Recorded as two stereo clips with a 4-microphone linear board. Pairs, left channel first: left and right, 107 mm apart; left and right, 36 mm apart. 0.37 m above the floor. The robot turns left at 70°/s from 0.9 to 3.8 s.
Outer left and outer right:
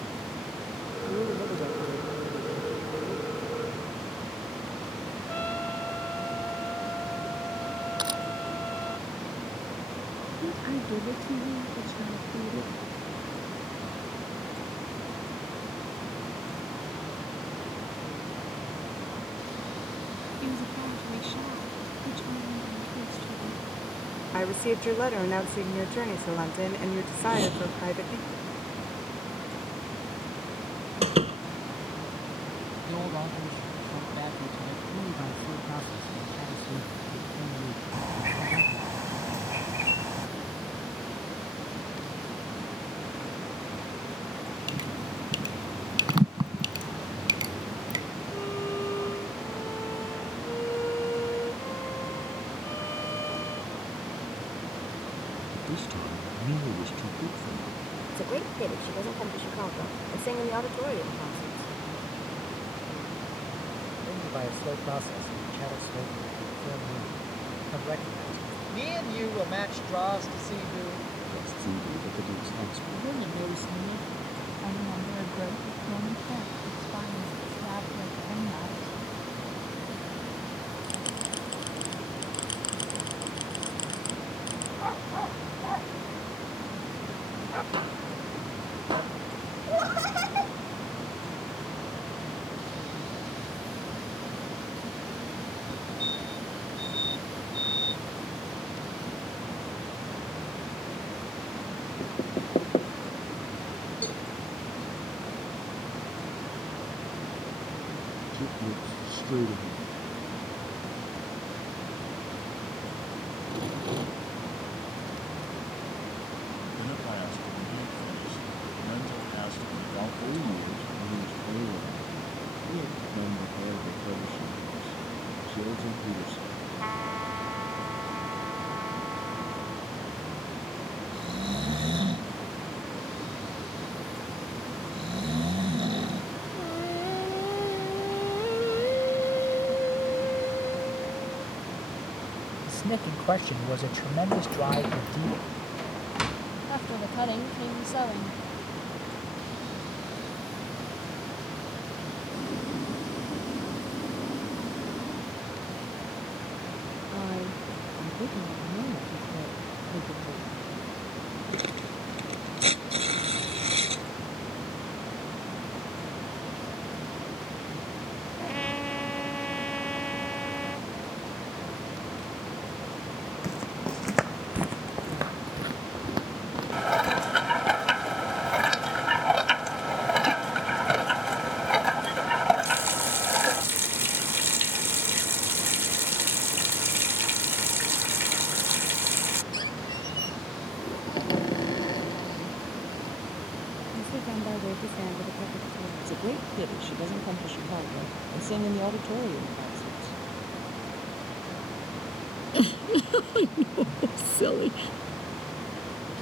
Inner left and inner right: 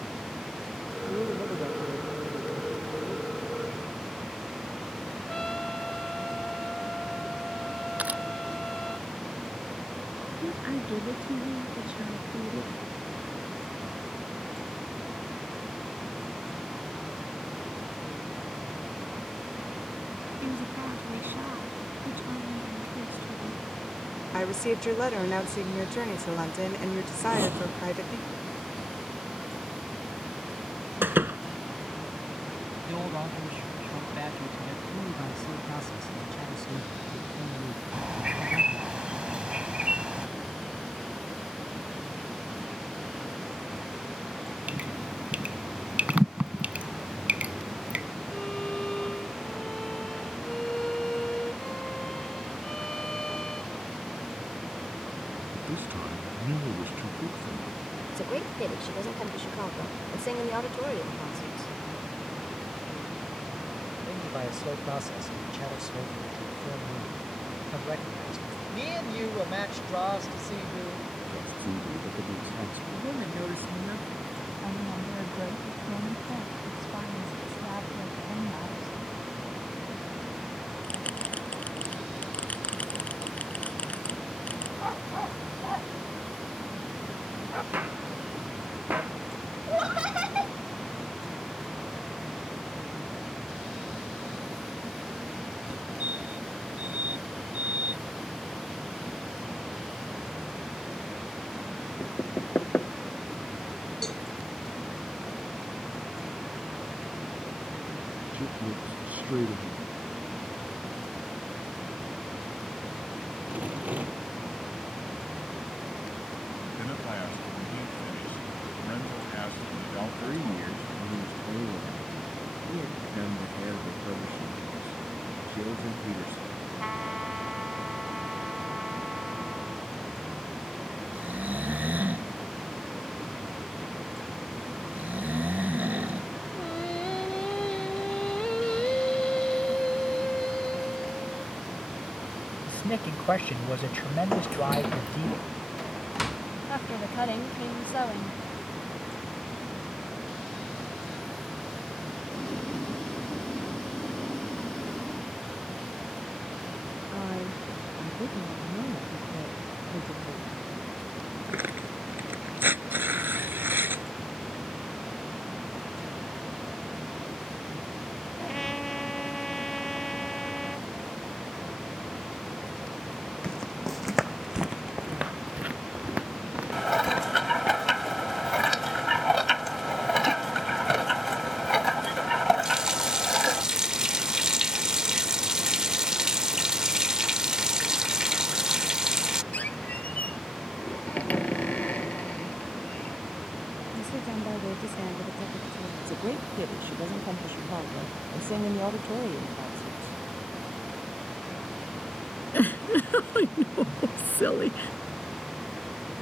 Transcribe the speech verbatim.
I received your letter announcing your journey to London and your desire for a private name. The old author went back and forth only by slow process and chance with It's a great pity she doesn't come to Chicago and sing in the auditorium concerts. Only by a slow process and chattel spoken to a firm mood, have recognized me and you will match draws to see who. That's Phoebe, but the big house. The women notice me nothing. I remember a great Roman fence with spines that slapped like pen knives. Straight ahead. The snick in question was a tremendous drive for deal. After the cutting came the sewing. I, I didn't know that before. It's a great pity she doesn't come to Chicago and sing in the auditorium concerts. Oh, no, silly.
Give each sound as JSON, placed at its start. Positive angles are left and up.
{"t": 1.0, "sound": "a man speaking", "azimuth_deg": -15}
{"t": 5.3, "sound": "a trumpet", "side_deg": 15}
{"t": 8.0, "sound": "a camera shutter", "side_deg": -45}
{"t": 10.4, "sound": "a woman speaking", "side_deg": -35}
{"t": 20.4, "sound": "a woman speaking", "side_deg": -75}
{"t": 24.3, "sound": "a woman speaking", "side_deg": 15}
{"t": 27.2, "sound": "a whoosh", "side_deg": -85}
{"t": 31.0, "sound": "a door slam", "side_deg": -75}
{"t": 32.9, "sound": "a man speaking", "side_deg": -45}
{"t": 34.9, "sound": "a man speaking", "side_deg": 15}
{"t": 37.9, "sound": "a bird", "side_deg": -30}
{"t": 44.7, "sound": "dripping", "side_deg": -45}
{"t": 48.3, "sound": "a violin", "side_deg": 25}
{"t": 55.5, "sound": "a man speaking", "side_deg": -70}
{"t": 58.1, "sound": "a woman speaking", "side_deg": 20}
{"t": 64.0, "sound": "a man speaking", "side_deg": -20}
{"t": 68.7, "sound": "a woman speaking", "side_deg": 5}
{"t": 71.2, "sound": "a man speaking", "side_deg": -60}
{"t": 72.9, "sound": "a woman speaking", "side_deg": -65}
{"t": 74.6, "sound": "a woman speaking", "side_deg": -5}
{"t": 80.8, "sound": "a bell", "side_deg": 45}
{"t": 84.8, "sound": "a dog barking", "side_deg": 5}
{"t": 87.7, "sound": "footsteps", "side_deg": -50}
{"t": 89.7, "sound": "laughter", "side_deg": -30}
{"t": 95.7, "sound": "a fire alarm", "side_deg": -45}
{"t": 102.0, "sound": "knocking", "side_deg": 80}
{"t": 104.0, "sound": "a cowbell", "side_deg": 15}
{"t": 108.3, "sound": "a man speaking", "side_deg": -45}
{"t": 113.5, "sound": "a rattle", "side_deg": -45}
{"t": 116.8, "sound": "a man speaking", "side_deg": 55}
{"t": 120.0, "sound": "a man speaking", "side_deg": -80}
{"t": 126.8, "sound": "a trumpet", "side_deg": -20}
{"t": 131.1, "sound": "snoring", "side_deg": -50}
{"t": 136.5, "sound": "singing", "side_deg": 25}
{"t": 142.7, "sound": "a man speaking", "side_deg": 45}
{"t": 144.3, "sound": "footsteps", "side_deg": 20}
{"t": 146.7, "sound": "a woman speaking", "side_deg": 50}
{"t": 152.3, "sound": "boiling", "side_deg": 25}
{"t": 157.1, "sound": "a woman speaking", "side_deg": -35}
{"t": 161.5, "sound": "tearing paper", "side_deg": -75}
{"t": 168.4, "sound": "a trumpet", "side_deg": 10}
{"t": 173.4, "sound": "footsteps", "side_deg": 30}
{"t": 176.7, "sound": "dishes clattering", "side_deg": -5}
{"t": 182.7, "sound": "a running tap", "side_deg": -20}
{"t": 189.5, "sound": "a squeak", "side_deg": 45}
{"t": 193.9, "sound": "a woman speaking", "side_deg": 15}
{"t": 196.0, "sound": "a woman speaking", "side_deg": -75}
{"t": 202.5, "sound": "a giggle", "side_deg": 65}